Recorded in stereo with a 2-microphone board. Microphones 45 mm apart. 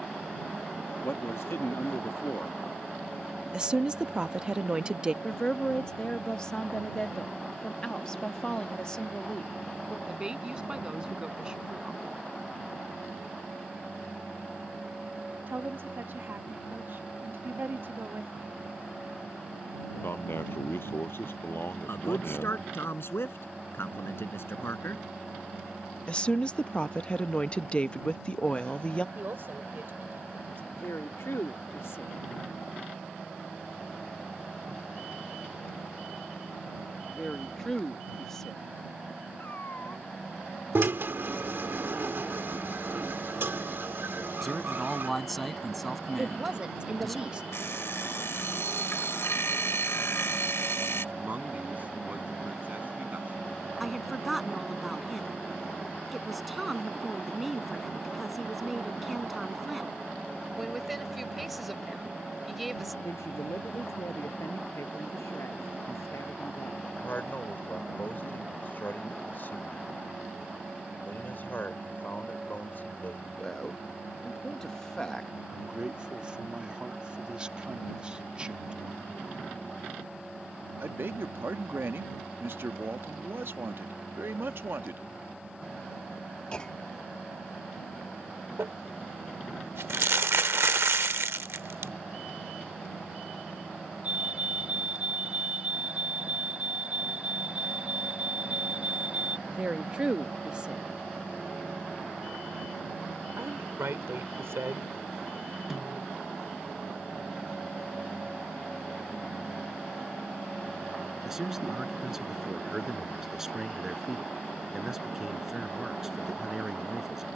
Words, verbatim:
What was hidden under the floor? As soon as the prophet had anointed Dick, reverberates there above San Benedetto from Alps by falling at a single leap. A bait used by those who go fishing for donkeys. Tell them to fetch a hackney coach and to be ready to go with me. Some natural resources belong at A good end. Start, Tom Swift, complimented Mister Parker. As soon as the prophet had anointed David with the oil, the young... He also appeared to me. Very true, he said. Very true, he said. Observed with all wide sight and self-command. It wasn't in the least. Among these was the Princess Hidaka. I had forgotten all about him. It was Tom who coined the name for him because he was made of canton flannel. When within a few paces of him, he gave the... Then she deliberately tore the offending paper into shreds and scattered them broadly. The cardinal was left cosily strutting in the sunlight, but in his heart he found it lonesome living. Well, in point of fact, I'm grateful from my heart for this kindness, gentlemen. I beg your pardon, Granny. Mister Walton was wanted, very much wanted. Very true, he said. I'm right late, he said. As soon as the occupants of the fort heard the noise, they sprang to their feet, and this became fair marks for the unerring rifles of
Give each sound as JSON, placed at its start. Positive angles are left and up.
{"t": 1.0, "sound": "a man speaking", "side_deg": 65}
{"t": 3.5, "sound": "a woman speaking", "side_deg": -25}
{"t": 5.2, "sound": "a woman speaking", "side_deg": 20}
{"t": 10.1, "sound": "a woman speaking", "side_deg": -20}
{"t": 15.5, "sound": "a woman speaking", "side_deg": -55}
{"t": 20.0, "sound": "a man speaking", "side_deg": 60}
{"t": 21.9, "sound": "a man speaking", "side_deg": 65}
{"t": 26.1, "sound": "a woman speaking", "side_deg": 25}
{"t": 29.1, "sound": "a woman speaking", "side_deg": -55}
{"t": 30.7, "sound": "a woman speaking", "side_deg": 70}
{"t": 37.0, "sound": "a woman speaking", "side_deg": 10}
{"t": 39.4, "sound": "a cat meowing", "side_deg": 45}
{"t": 40.8, "sound": "a drill", "side_deg": -55}
{"t": 44.4, "sound": "a man speaking", "side_deg": 0}
{"t": 46.2, "sound": "a woman speaking", "side_deg": -25}
{"t": 47.5, "sound": "an alarm clock", "side_deg": 75}
{"t": 51.1, "sound": "a man speaking", "side_deg": -35}
{"t": 53.8, "sound": "a woman speaking", "side_deg": -5}
{"t": 60.5, "sound": "a woman speaking", "side_deg": 0}
{"t": 63.0, "sound": "a woman speaking", "side_deg": 85}
{"t": 66.9, "sound": "a man speaking", "side_deg": 45}
{"t": 73.4, "sound": "a man speaking", "side_deg": 15}
{"t": 75.5, "sound": "a man speaking", "side_deg": -20}
{"t": 80.8, "sound": "a man speaking", "side_deg": -60}
{"t": 86.5, "sound": "a clunk", "side_deg": 20}
{"t": 88.6, "sound": "crumpling", "side_deg": -70}
{"t": 94.0, "sound": "a fire alarm", "side_deg": -25}
{"t": 99.5, "sound": "a woman speaking", "side_deg": -20}
{"t": 103.4, "sound": "a woman speaking", "side_deg": -70}
{"t": 105.7, "sound": "a snare drum", "side_deg": -15}
{"t": 111.2, "sound": "a man speaking", "side_deg": -10}